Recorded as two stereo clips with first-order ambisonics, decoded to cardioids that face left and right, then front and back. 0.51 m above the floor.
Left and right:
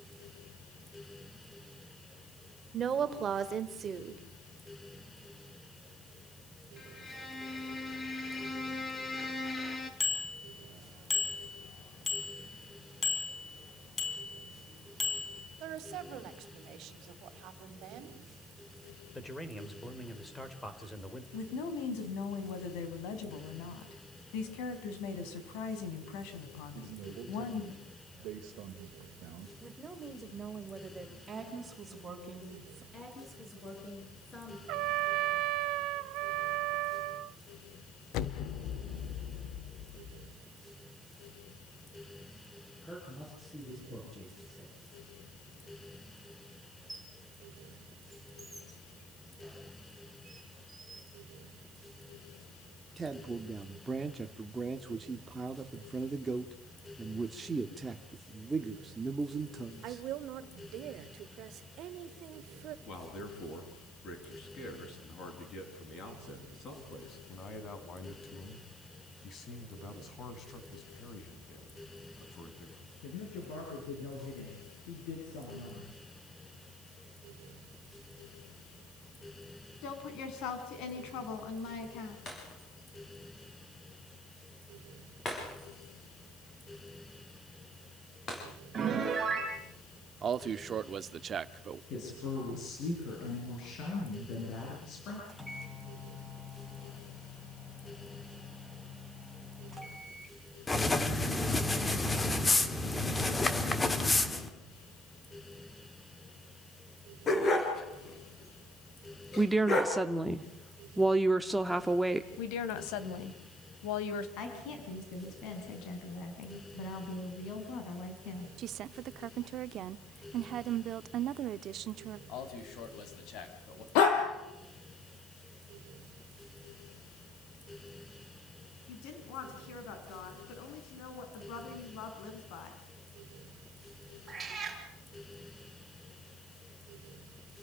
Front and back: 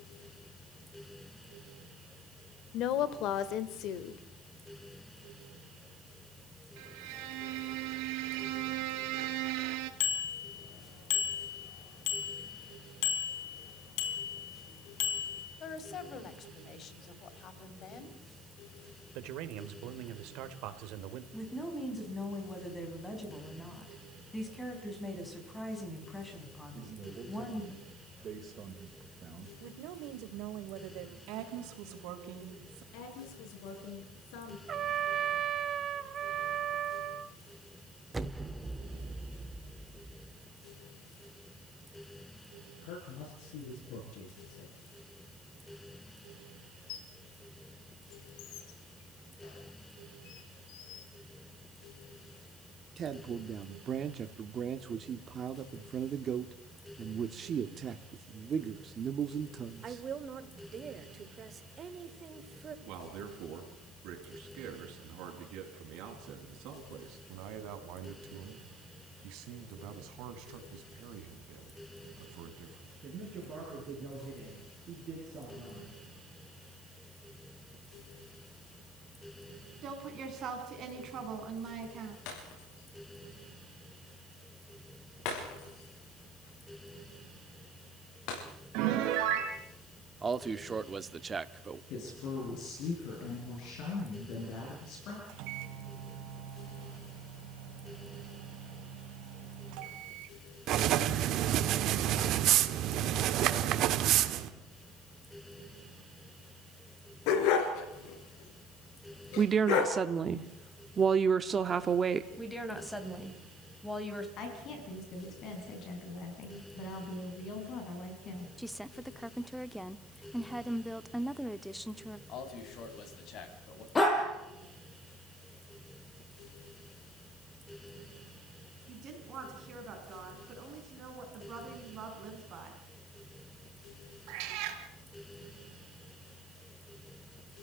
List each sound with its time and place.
2.7 s a woman speaking: 30° right, 1.6 m
6.8 s a violin: 170° left, 2 m
10.0 s a bicycle bell: 15° left, 3.5 m
15.6 s a woman speaking: 50° right, 2.5 m
19.1 s a man speaking: 175° left, 2 m
21.3 s a woman speaking: 80° left, 4.5 m
26.7 s a man speaking: 120° right, 2.5 m
29.6 s a woman speaking: 165° right, 2 m
31.3 s a woman speaking: 165° right, 5 m
32.9 s a woman speaking: 10° left, 7 m
34.7 s a trumpet: 120° right, 0.8 m
38.1 s an explosion: 100° left, 1.1 m
42.8 s a man speaking: 15° left, 8 m
46.9 s a squeak: 10° right, 3.5 m
53.0 s a man speaking: 150° right, 1.1 m
59.8 s a woman speaking: 120° right, 1.8 m
62.9 s a man speaking: 145° left, 6 m
67.3 s a man speaking: 155° left, 3.5 m
73.0 s a man speaking: 110° left, 7.5 m
79.8 s a woman speaking: 125° left, 5 m
82.3 s breaking glass: 25° left, 8 m
88.7 s a piano: 160° right, 4.5 m
90.2 s a man speaking: 120° right, 0.7 m
91.9 s a woman speaking: 40° left, 7 m
95.3 s a microwave: 175° left, 3 m
100.7 s writing: 165° left, 1.4 m
107.3 s a dog barking: 20° left, 3.5 m
109.4 s a woman speaking: 160° right, 0.8 m
112.4 s a woman speaking: 85° left, 2.5 m
114.4 s a woman speaking: 45° left, 5 m
118.6 s a woman speaking: 85° right, 0.8 m
122.3 s a man speaking: 45° left, 3.5 m
124.0 s a dog barking: 75° left, 5.5 m
128.9 s a woman speaking: 120° left, 5.5 m
134.3 s a cat meowing: 165° right, 5 m